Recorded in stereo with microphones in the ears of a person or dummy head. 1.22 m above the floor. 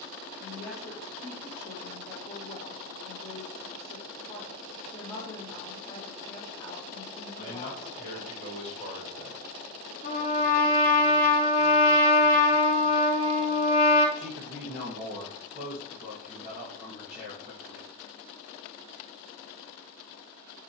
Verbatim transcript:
and the effort to keep the children that were well and raise them. So their mother-in-law decided to get out and see the I'm not prepared to go as far as that. She could read no more, closed the book, and got up from her chair quickly.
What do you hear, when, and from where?
0.4 s a woman speaking: 20° left (ahead or behind), 0.8 m
7.4 s a man speaking: 35° left (ahead or behind), 2 m
10.0 s a trumpet: 40° left (ahead or behind), 1.3 m
14.2 s a man speaking: 10° right (ahead or behind), 1.3 m